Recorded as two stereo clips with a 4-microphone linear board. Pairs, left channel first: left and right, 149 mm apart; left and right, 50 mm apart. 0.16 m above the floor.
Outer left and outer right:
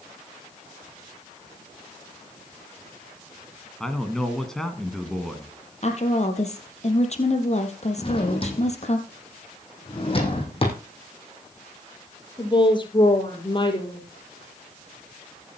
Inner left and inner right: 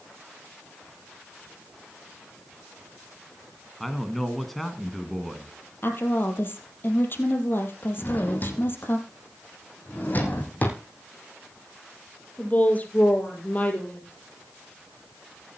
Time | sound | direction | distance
3.8 | a man speaking | 5° left (ahead or behind) | 1.9 m
5.8 | a woman speaking | 45° left (ahead or behind) | 4 m
8.0 | a drawer | 35° left (ahead or behind) | 3.5 m
12.4 | a woman speaking | 30° left (ahead or behind) | 5 m